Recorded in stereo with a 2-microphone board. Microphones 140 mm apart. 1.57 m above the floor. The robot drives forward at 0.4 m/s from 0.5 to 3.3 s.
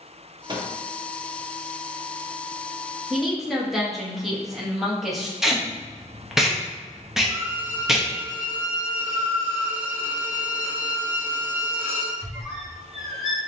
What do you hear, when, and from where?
0.5 s a microwave: 35° right (ahead or behind), 0.6 m
3.1 s a woman speaking: centre (ahead or behind), 0.7 m
5.4 s tape being pulled: 5° right (ahead or behind), 0.6 m
7.3 s a violin: 15° right (ahead or behind), 1.1 m
12.2 s a squeak: 5° right (ahead or behind), 1.8 m